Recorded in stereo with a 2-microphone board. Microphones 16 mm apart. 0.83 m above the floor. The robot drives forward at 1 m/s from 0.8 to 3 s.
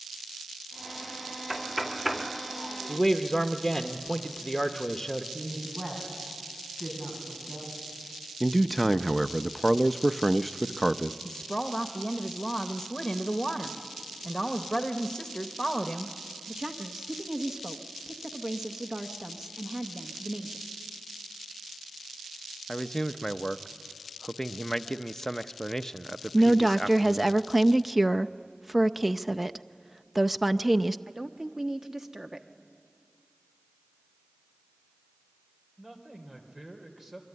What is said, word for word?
He waved his arm again and pointed to the archway and shouted, Did not forget. In due time, however, the parlors were furnished with carpet. He sprawled off the end of his log and slid into the water, and all his brothers and sisters followed him. The tracker, speaking as he spoke, picked up a brace of cigar stubs and handed them to the major. I resumed my work, hoping he might give me some explanation of the previous No doctor afternoon. has ever claimed a cure for a case of it, though spontaneous. I don't think we need to disturb it. Nothing, I fear, except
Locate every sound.
1.5 s knocking: 10° right (ahead or behind), 2.5 m; by 2.2 s 15° right (ahead or behind), 1.9 m
2.9 s a man speaking: 10° left (ahead or behind), 1.0 m
5.3 s a woman speaking: 75° right (ahead or behind), 6 m
8.4 s a man speaking: 5° left (ahead or behind), 0.5 m
11.2 s a woman speaking: 40° left (ahead or behind), 1.1 m
16.5 s a woman speaking: 40° right (ahead or behind), 1.3 m
22.7 s a man speaking: 25° left (ahead or behind), 0.6 m
26.3 s a woman speaking: 10° right (ahead or behind), 0.5 m
31.1 s a woman speaking: 35° right (ahead or behind), 1.3 m
35.8 s a man speaking: 30° right (ahead or behind), 3 m